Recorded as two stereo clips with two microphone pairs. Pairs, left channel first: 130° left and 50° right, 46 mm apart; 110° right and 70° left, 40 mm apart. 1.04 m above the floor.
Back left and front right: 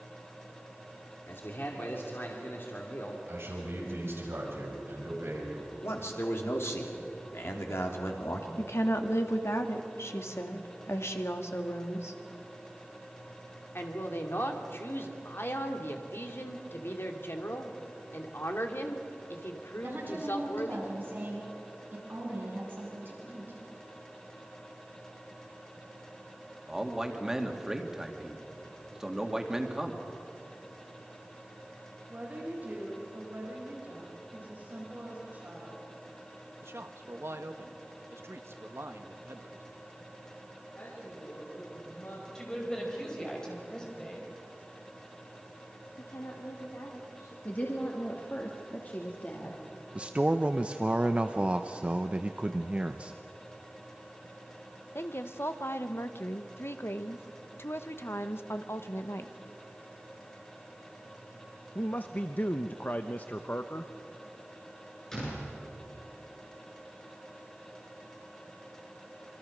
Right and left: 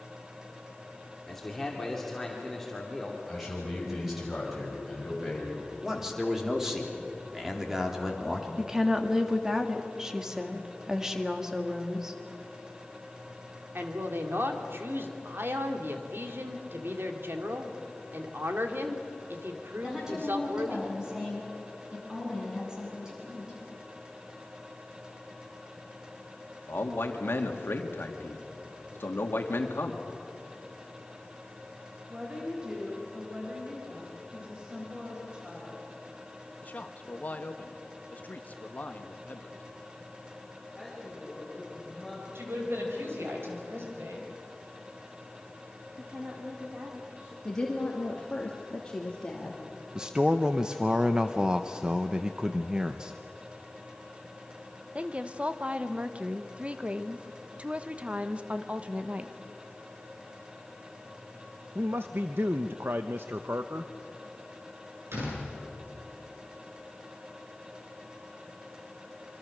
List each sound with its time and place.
1.3 s a man speaking: 170° left, 2.5 m
3.3 s a man speaking: 15° right, 6 m
5.8 s a man speaking: 150° left, 3 m
8.6 s a woman speaking: 150° left, 1.9 m
13.8 s a man speaking: 100° left, 2.5 m
19.8 s a woman speaking: straight ahead, 9 m
26.7 s a man speaking: 125° right, 2.5 m
32.1 s a woman speaking: 5° left, 4.5 m
36.6 s a man speaking: 60° right, 1.5 m
40.8 s a man speaking: 165° left, 7 m
42.4 s a woman speaking: 55° left, 5 m
46.0 s a woman speaking: 130° left, 2.5 m
47.5 s a woman speaking: 175° right, 2.5 m
50.0 s a man speaking: 10° left, 0.7 m
55.0 s a woman speaking: 125° left, 1.0 m
61.8 s a man speaking: 85° left, 0.7 m
65.1 s a door slam: 55° left, 9 m